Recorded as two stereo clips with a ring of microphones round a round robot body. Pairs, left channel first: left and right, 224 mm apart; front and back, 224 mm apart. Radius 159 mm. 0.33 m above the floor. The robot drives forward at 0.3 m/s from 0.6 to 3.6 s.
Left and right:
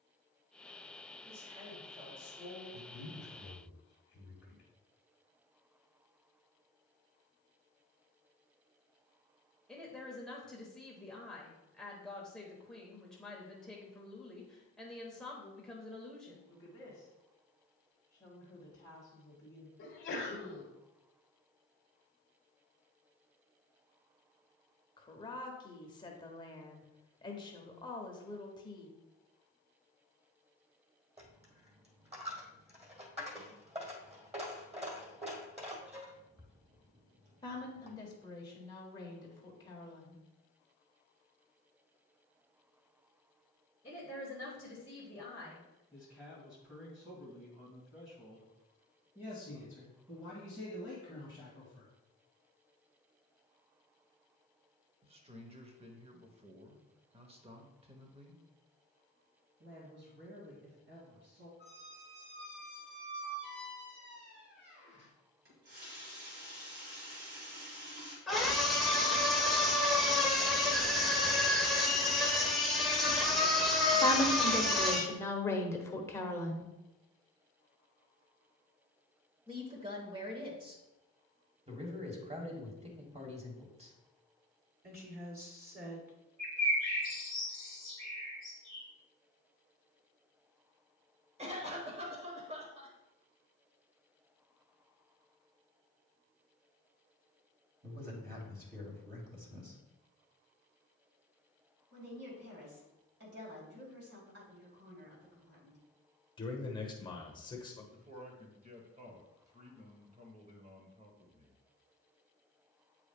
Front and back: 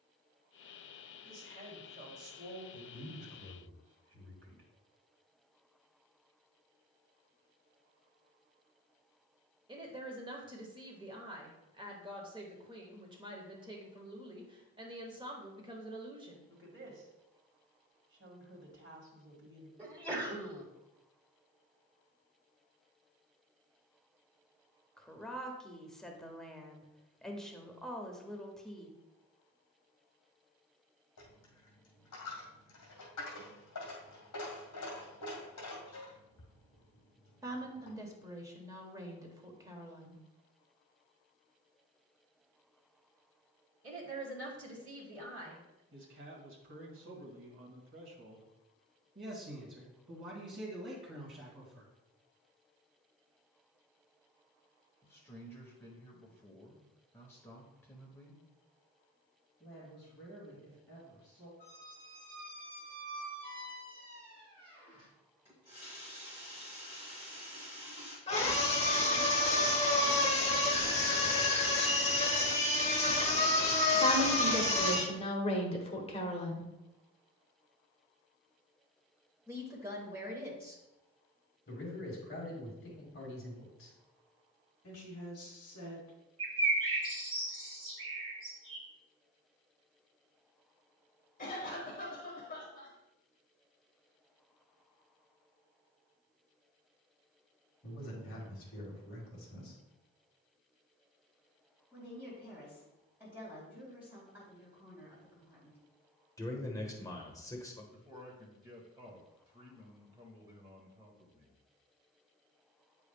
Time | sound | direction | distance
1.2 | a woman speaking | 150° right | 2 m
2.7 | a man speaking | 175° right | 2.5 m
9.7 | a woman speaking | 170° left | 0.9 m
16.5 | a woman speaking | 165° left | 1.7 m
19.8 | a sneeze | 120° left | 1.6 m
25.0 | a woman speaking | 85° left | 0.8 m
31.2 | a dropped coin | 30° right | 2 m
37.4 | a woman speaking | 130° left | 1.0 m
43.8 | a woman speaking | 175° right | 2 m
45.9 | a man speaking | 175° right | 1.5 m
49.1 | a man speaking | 160° right | 1.6 m
55.0 | a man speaking | 70° right | 0.9 m
59.6 | a woman speaking | 75° right | 2 m
61.6 | a squeak | 135° right | 3.5 m
65.5 | a running tap | 115° right | 1.7 m
68.3 | a scream | straight ahead | 1.4 m
74.0 | a woman speaking | 25° left | 1.0 m
79.5 | a woman speaking | 120° right | 1.0 m
81.7 | a man speaking | 35° right | 1.7 m
84.8 | a woman speaking | 40° right | 3 m
86.4 | a bird | 155° right | 2.5 m
91.4 | a cough | 40° right | 1.2 m
97.8 | a man speaking | 50° right | 2 m
101.9 | a woman speaking | 100° right | 2 m
106.4 | a man speaking | 55° left | 1.1 m
107.9 | a man speaking | 120° right | 1.0 m